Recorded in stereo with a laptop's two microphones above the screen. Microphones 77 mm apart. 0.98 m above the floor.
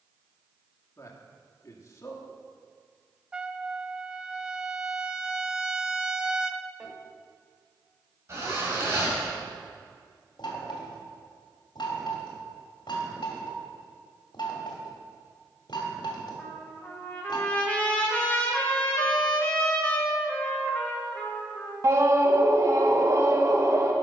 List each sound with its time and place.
1.0 s a man speaking: 40° left (ahead or behind), 1.8 m
3.3 s a trumpet: 10° right (ahead or behind), 0.6 m
6.8 s a drawer: centre (ahead or behind), 0.8 m
8.3 s a zipper: 35° right (ahead or behind), 4 m
10.4 s knocking: 75° left (ahead or behind), 2.5 m
16.4 s a trumpet: 15° left (ahead or behind), 1.4 m
21.8 s a scream: 35° right (ahead or behind), 0.8 m